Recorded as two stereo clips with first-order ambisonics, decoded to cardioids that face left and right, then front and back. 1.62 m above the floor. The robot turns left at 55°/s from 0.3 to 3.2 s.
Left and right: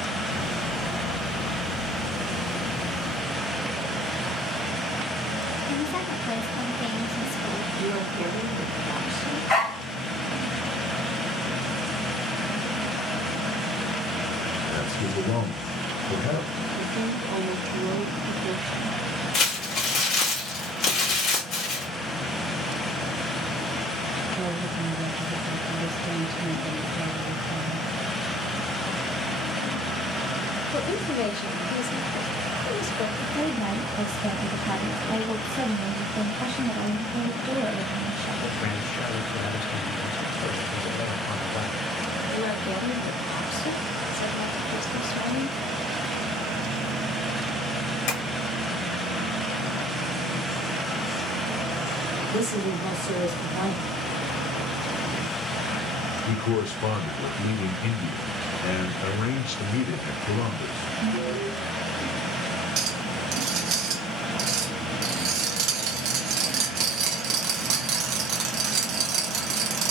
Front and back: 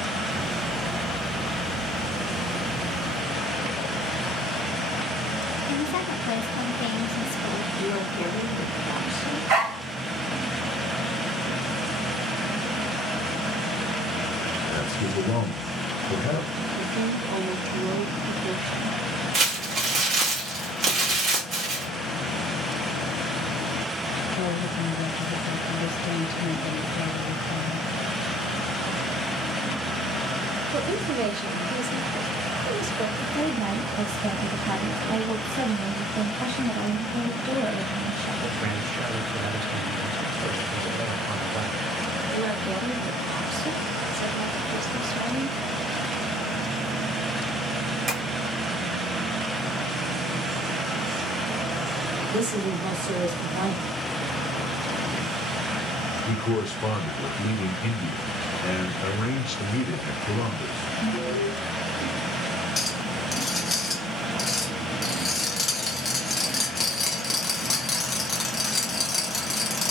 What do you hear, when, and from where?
5.7 s a woman speaking: 15° left, 0.7 m
7.8 s a woman speaking: 30° right, 0.9 m
9.5 s a dog barking: 175° left, 2 m
14.7 s a man speaking: 45° left, 0.7 m
16.8 s a woman speaking: 140° right, 0.6 m
19.3 s crumpling: 135° left, 1.3 m
24.4 s a woman speaking: 5° right, 1.1 m
30.7 s a woman speaking: 135° left, 0.7 m
33.2 s a woman speaking: 155° right, 1.3 m
38.4 s a man speaking: 125° left, 0.6 m
42.3 s a woman speaking: 115° left, 0.8 m
48.1 s tapping: 100° left, 1.2 m
52.3 s a woman speaking: 165° left, 1.6 m
56.3 s a man speaking: 70° left, 0.8 m
61.0 s an alarm: 145° right, 1.3 m
62.8 s a clink: 80° right, 0.7 m